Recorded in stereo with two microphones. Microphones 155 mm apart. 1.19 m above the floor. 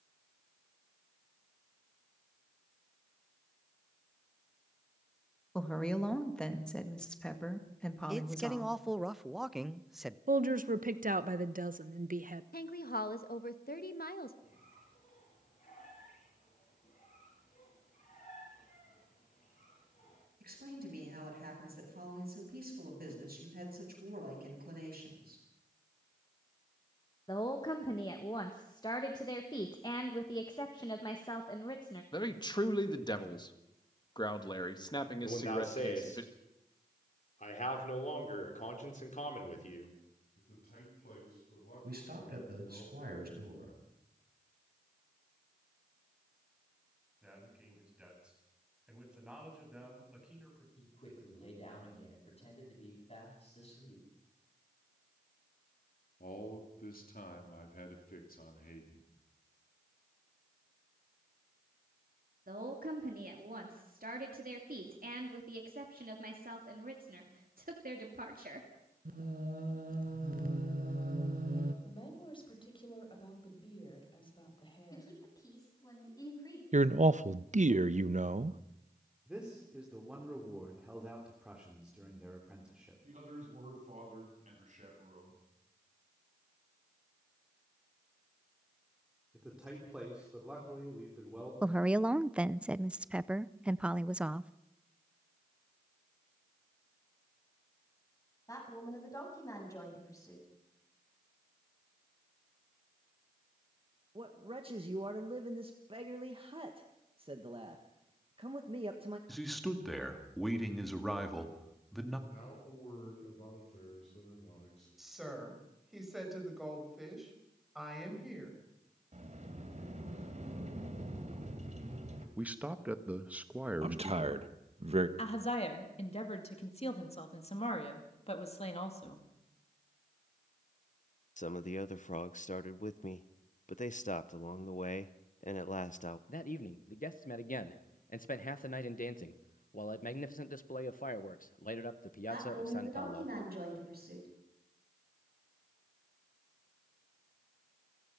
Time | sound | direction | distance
5.5 | a woman speaking | 5° left (ahead or behind) | 1.9 m
8.1 | a man speaking | centre (ahead or behind) | 0.7 m
10.3 | a woman speaking | 60° right (ahead or behind) | 1.1 m
12.5 | a woman speaking | 75° left (ahead or behind) | 1.4 m
14.4 | a squeak | 55° left (ahead or behind) | 9.5 m
20.4 | a woman speaking | 80° right | 10 m
27.3 | a woman speaking | 25° left (ahead or behind) | 1.7 m
32.1 | a man speaking | 30° left (ahead or behind) | 1.8 m
35.2 | a man speaking | 50° left (ahead or behind) | 4 m
40.4 | a man speaking | 85° left | 9 m
41.8 | a man speaking | 85° right | 9 m
47.2 | a man speaking | 5° right (ahead or behind) | 8 m
50.8 | a man speaking | 45° left (ahead or behind) | 9.5 m
56.2 | a man speaking | 65° left (ahead or behind) | 3 m
62.5 | a woman speaking | 65° right (ahead or behind) | 2.5 m
69.0 | singing | 70° right (ahead or behind) | 2.5 m
71.8 | a woman speaking | 35° left (ahead or behind) | 5.5 m
74.9 | a woman speaking | 25° left (ahead or behind) | 9 m
76.7 | a man speaking | 50° right (ahead or behind) | 0.8 m
79.3 | a man speaking | 5° right (ahead or behind) | 3 m
83.0 | a man speaking | 55° right (ahead or behind) | 9 m
89.3 | a man speaking | 5° right (ahead or behind) | 4 m
91.6 | a woman speaking | 5° right (ahead or behind) | 0.5 m
98.5 | a woman speaking | 20° left (ahead or behind) | 7 m
104.2 | a man speaking | 35° right (ahead or behind) | 1.6 m
109.3 | a man speaking | centre (ahead or behind) | 2.0 m
112.3 | a man speaking | 45° left (ahead or behind) | 6 m
115.0 | a woman speaking | centre (ahead or behind) | 5.5 m
119.1 | a sliding door | 50° right (ahead or behind) | 2.5 m
122.4 | a man speaking | 10° right (ahead or behind) | 1.0 m
123.8 | a man speaking | 40° right (ahead or behind) | 1.3 m
125.2 | a woman speaking | 40° left (ahead or behind) | 2.5 m
131.4 | a man speaking | 55° left (ahead or behind) | 0.8 m
136.3 | a man speaking | 60° left (ahead or behind) | 1.1 m
142.3 | a woman speaking | 85° right | 7.5 m